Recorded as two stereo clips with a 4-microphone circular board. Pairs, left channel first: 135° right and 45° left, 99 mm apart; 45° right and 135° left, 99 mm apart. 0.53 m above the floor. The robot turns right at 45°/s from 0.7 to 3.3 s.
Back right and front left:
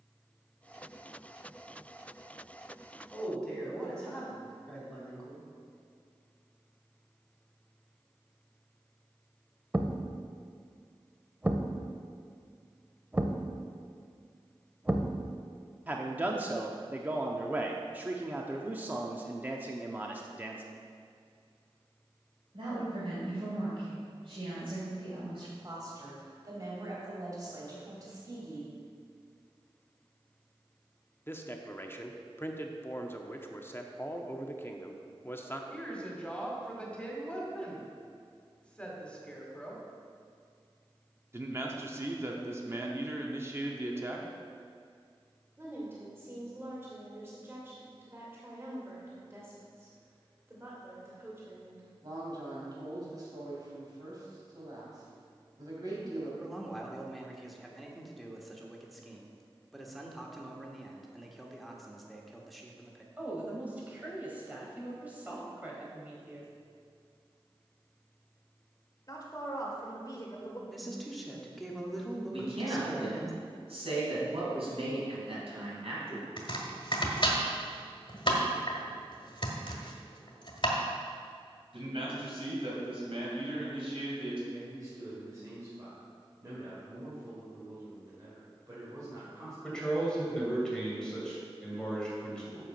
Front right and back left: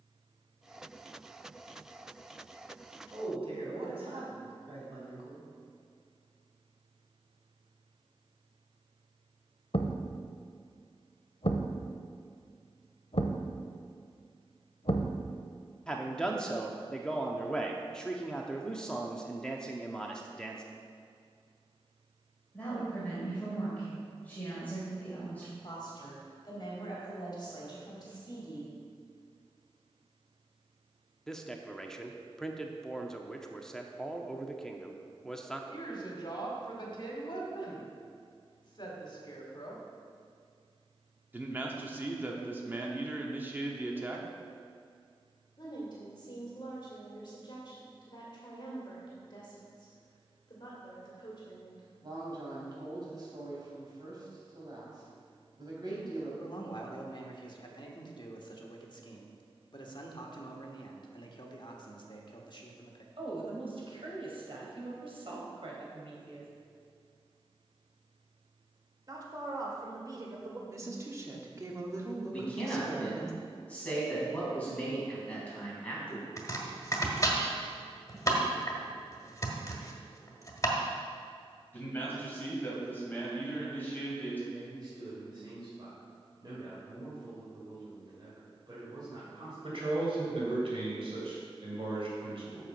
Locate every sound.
3.1 s a man speaking: 135° left, 3.5 m; by 5.5 s 145° left, 3.5 m
9.7 s a thud: 30° right, 0.6 m
15.9 s a man speaking: 20° left, 0.6 m
22.5 s a woman speaking: 25° left, 2.5 m
25.6 s a woman speaking: 5° right, 2 m
31.3 s a man speaking: 125° right, 0.7 m
35.7 s a woman speaking: 60° right, 1.6 m
41.3 s a man speaking: 80° left, 0.9 m
45.6 s a woman speaking: 15° right, 2 m
52.0 s a man speaking: 90° left, 3 m
56.4 s a man speaking: 45° right, 1.2 m
63.2 s a woman speaking: 120° left, 2.5 m
69.1 s a woman speaking: straight behind, 1.8 m
70.7 s a woman speaking: 135° left, 1.2 m
72.3 s a man speaking: 30° left, 3.5 m
76.4 s chopping: 105° right, 1.3 m
81.7 s a man speaking: 25° left, 3 m
84.5 s a man speaking: 95° left, 2 m
89.6 s a man speaking: 145° left, 2.5 m